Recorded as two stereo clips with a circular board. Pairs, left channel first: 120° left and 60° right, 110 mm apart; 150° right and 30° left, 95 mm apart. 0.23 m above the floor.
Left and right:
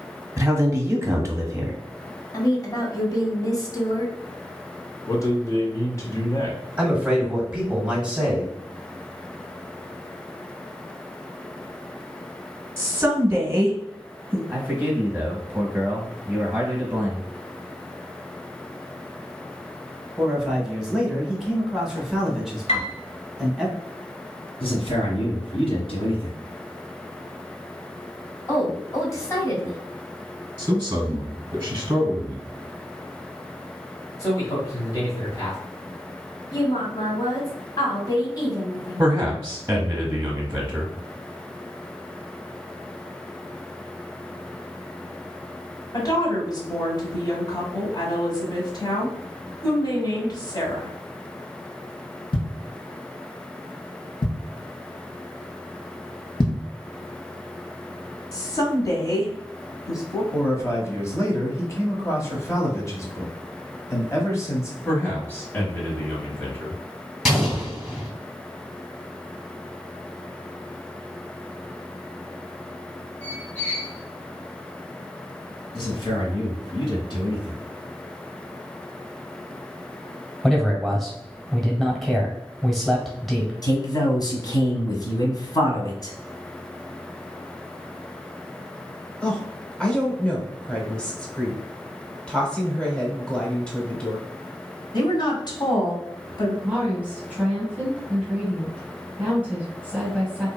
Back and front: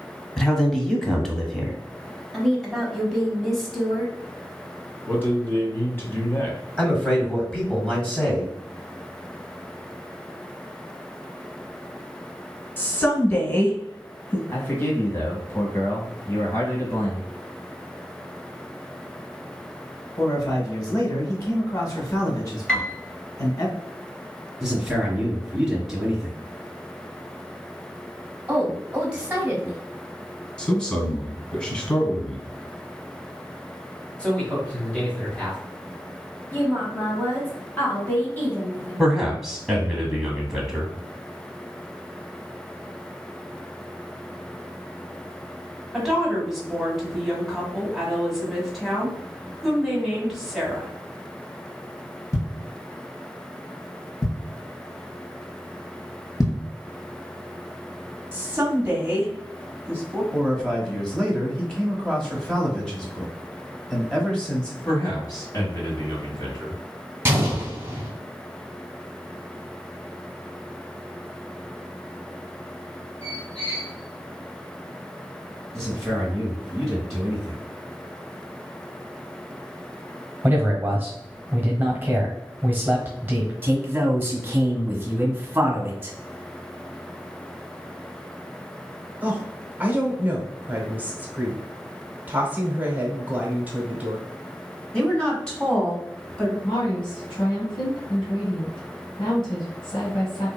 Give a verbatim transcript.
But how then do you come to live here? I mean, about your being Miss Stewart. What do they mean to do that? I'm afraid of what people might say. Someday. I forgive you, though, poor girl. You are hardly to blame. Four or five years later, he came across Rafalovich's book. And ev- It isn't fair on you. You didn't do anything. Oh, oh, decidedly. So suddenly that she startled me. So we hope to continue their path. You mark my words, I'll be even. Perhaps, admitted the young inventor. A daughter was born to the young couple at Elizabethtown, whom they named Sarah. Someday, this four or five years later, he came across Rafalovich's book, and ever since... Perhaps, admitted the young inventor. It isn't fair on you. You didn't do anything. Whatever it was, we did not care. We slept deep. Take those who came with you and follow it. Oh, I don't know, cried Missus Creed, tossing her head and gliding toward the door. They were not tall, but Marius, triumphant and radiant, mounted side by side.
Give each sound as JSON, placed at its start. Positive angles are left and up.
{"t": 0.4, "sound": "a man speaking", "azimuth_deg": -75, "distance_m": 1.0}
{"t": 2.3, "sound": "a woman speaking", "azimuth_deg": 125, "distance_m": 1.2}
{"t": 5.1, "sound": "a man speaking", "azimuth_deg": 155, "distance_m": 1.2}
{"t": 6.8, "sound": "a man speaking", "azimuth_deg": -115, "distance_m": 1.5}
{"t": 12.8, "sound": "a woman speaking", "azimuth_deg": -105, "distance_m": 1.6}
{"t": 14.5, "sound": "a man speaking", "azimuth_deg": -115, "distance_m": 1.6}
{"t": 20.2, "sound": "a man speaking", "azimuth_deg": -145, "distance_m": 1.4}
{"t": 22.7, "sound": "a piano", "azimuth_deg": 130, "distance_m": 1.3}
{"t": 24.6, "sound": "a man speaking", "azimuth_deg": 110, "distance_m": 1.9}
{"t": 28.5, "sound": "a woman speaking", "azimuth_deg": 95, "distance_m": 1.5}
{"t": 30.6, "sound": "a man speaking", "azimuth_deg": -90, "distance_m": 1.1}
{"t": 34.2, "sound": "a man speaking", "azimuth_deg": 140, "distance_m": 1.3}
{"t": 36.5, "sound": "a woman speaking", "azimuth_deg": 150, "distance_m": 1.7}
{"t": 39.0, "sound": "a man speaking", "azimuth_deg": -65, "distance_m": 1.0}
{"t": 45.9, "sound": "a woman speaking", "azimuth_deg": 115, "distance_m": 1.5}
{"t": 52.3, "sound": "a thud", "azimuth_deg": 160, "distance_m": 1.2}
{"t": 58.3, "sound": "a woman speaking", "azimuth_deg": 90, "distance_m": 1.5}
{"t": 60.3, "sound": "a man speaking", "azimuth_deg": 140, "distance_m": 1.2}
{"t": 64.8, "sound": "a man speaking", "azimuth_deg": -175, "distance_m": 1.8}
{"t": 67.2, "sound": "an explosion", "azimuth_deg": 15, "distance_m": 1.6}
{"t": 73.2, "sound": "a squeak", "azimuth_deg": -165, "distance_m": 1.4}
{"t": 75.7, "sound": "a man speaking", "azimuth_deg": 120, "distance_m": 1.9}
{"t": 80.4, "sound": "a man speaking", "azimuth_deg": 30, "distance_m": 1.4}
{"t": 83.6, "sound": "a man speaking", "azimuth_deg": 90, "distance_m": 1.3}
{"t": 89.2, "sound": "a woman speaking", "azimuth_deg": 60, "distance_m": 1.2}
{"t": 94.9, "sound": "a woman speaking", "azimuth_deg": 135, "distance_m": 1.4}
{"t": 96.6, "sound": "a woman speaking", "azimuth_deg": -135, "distance_m": 1.9}